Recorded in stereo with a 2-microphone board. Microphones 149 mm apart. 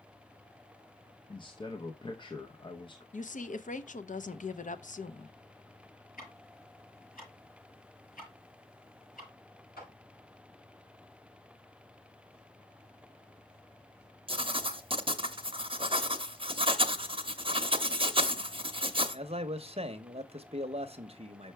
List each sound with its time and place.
1.3 s a man speaking: 35° left (ahead or behind), 0.7 m
3.1 s a woman speaking: 60° left (ahead or behind), 0.5 m
6.2 s ticking: 70° left (ahead or behind), 6 m
9.8 s a clap: 85° left, 4.5 m
14.3 s writing: 35° right (ahead or behind), 0.7 m
19.1 s a man speaking: 40° right (ahead or behind), 0.7 m